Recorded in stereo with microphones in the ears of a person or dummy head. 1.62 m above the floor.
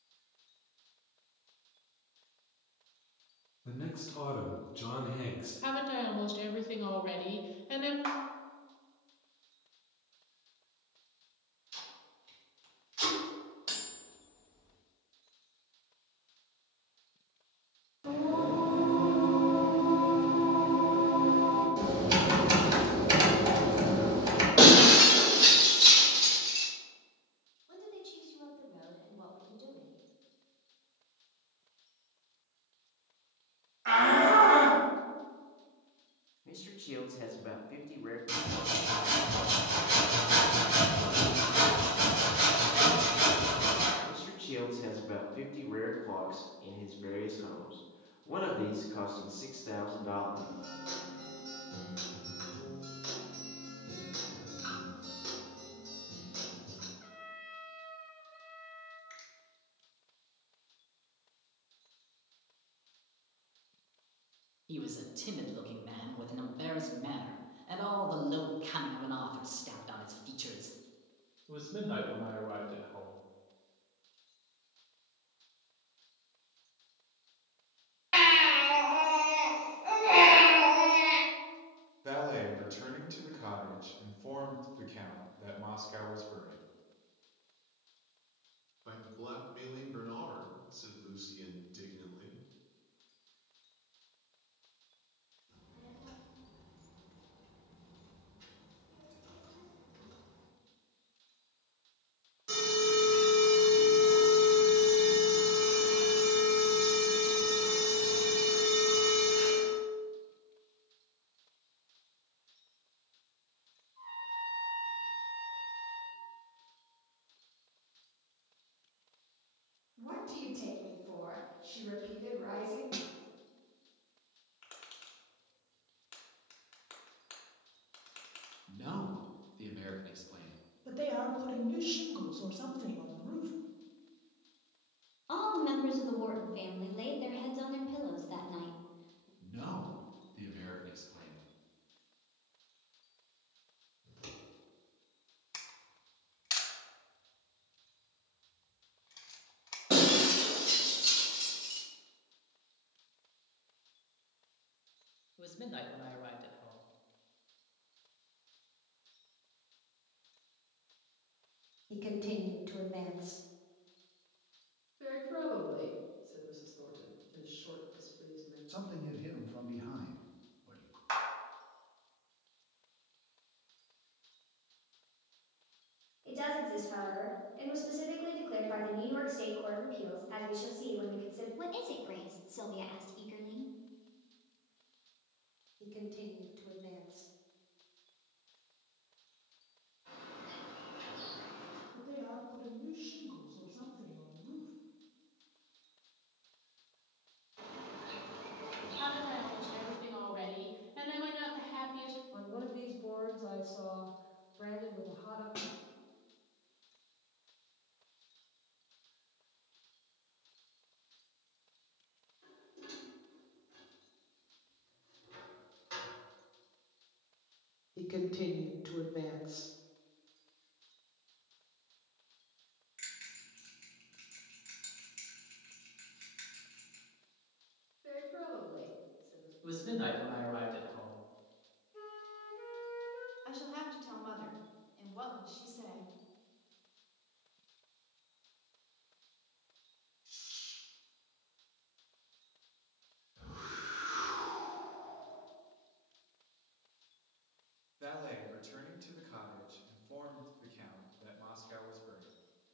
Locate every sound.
3.6 s a man speaking: 40° left (ahead or behind), 0.9 m
5.6 s a woman speaking: 45° left (ahead or behind), 0.6 m
8.0 s a clap: 30° right (ahead or behind), 0.6 m
11.7 s tape being pulled: 75° right (ahead or behind), 1.7 m
13.7 s cutlery clinking: 20° right (ahead or behind), 1.3 m
18.0 s singing: 90° right, 1.4 m
21.8 s typing on a keyboard: 30° right (ahead or behind), 1.1 m
24.6 s breaking glass: 25° right (ahead or behind), 1.3 m
27.7 s a woman speaking: 80° right, 1.6 m
33.9 s a shout: 55° right (ahead or behind), 1.2 m
36.5 s a man speaking: 55° left (ahead or behind), 0.6 m
38.3 s sawing: 55° right (ahead or behind), 1.7 m
44.0 s a man speaking: 35° left (ahead or behind), 0.7 m
50.4 s a guitar: 55° right (ahead or behind), 1.0 m
57.0 s a trumpet: 5° left (ahead or behind), 0.6 m
59.1 s a finger snap: 30° left (ahead or behind), 0.9 m
64.7 s a man speaking: 45° right (ahead or behind), 0.6 m
71.5 s a man speaking: 35° right (ahead or behind), 0.6 m
78.1 s a baby crying: 15° right (ahead or behind), 1.1 m
82.0 s a man speaking: 20° right (ahead or behind), 0.9 m
88.8 s a man speaking: 65° right (ahead or behind), 1.2 m
95.5 s a child speaking: 65° right (ahead or behind), 1.6 m
102.5 s an alarm: 60° right (ahead or behind), 1.4 m
114.0 s a trumpet: 45° right (ahead or behind), 1.6 m
120.0 s a woman speaking: 70° right (ahead or behind), 1.1 m
122.9 s a snare drum: 25° right (ahead or behind), 0.5 m
124.6 s tapping: 40° left (ahead or behind), 0.6 m
128.7 s a man speaking: 35° right (ahead or behind), 0.5 m
130.8 s a woman speaking: 30° right (ahead or behind), 0.9 m
135.3 s a woman speaking: 35° left (ahead or behind), 0.8 m
139.4 s a man speaking: 60° right (ahead or behind), 1.7 m
144.0 s scissors: 80° right, 1.5 m
145.5 s a camera shutter: 20° left (ahead or behind), 0.5 m
149.9 s breaking glass: 45° right (ahead or behind), 1.3 m
155.4 s a man speaking: 40° left (ahead or behind), 0.6 m
161.9 s a woman speaking: 10° right (ahead or behind), 0.8 m
165.0 s a woman speaking: 80° right, 1.2 m
168.7 s a man speaking: 25° right (ahead or behind), 0.8 m
171.1 s a clap: 75° right (ahead or behind), 1.1 m
176.2 s a woman speaking: 75° right (ahead or behind), 1.8 m
181.6 s a woman speaking: 45° left (ahead or behind), 0.5 m
185.8 s a woman speaking: 70° right (ahead or behind), 1.6 m
190.1 s a bird: 50° right (ahead or behind), 1.9 m
191.9 s a woman speaking: 65° right (ahead or behind), 0.9 m
197.6 s a bird: 60° right (ahead or behind), 0.6 m
199.0 s a woman speaking: 25° right (ahead or behind), 1.0 m
202.3 s a woman speaking: 30° left (ahead or behind), 0.8 m
205.6 s a snare drum: 40° left (ahead or behind), 0.7 m
212.4 s dishes clattering: 65° right (ahead or behind), 1.7 m
218.0 s a woman speaking: 25° left (ahead or behind), 0.6 m
223.0 s a bell: 45° right (ahead or behind), 1.0 m
228.0 s a woman speaking: 70° right (ahead or behind), 1.2 m
229.6 s a man speaking: 75° right (ahead or behind), 1.7 m
231.9 s a flute: 5° left (ahead or behind), 0.8 m
233.4 s a woman speaking: centre (ahead or behind), 1.0 m
240.2 s a dropped coin: 45° right (ahead or behind), 1.6 m
243.4 s a whoosh: 75° right (ahead or behind), 1.6 m
248.0 s a man speaking: 75° right (ahead or behind), 1.1 m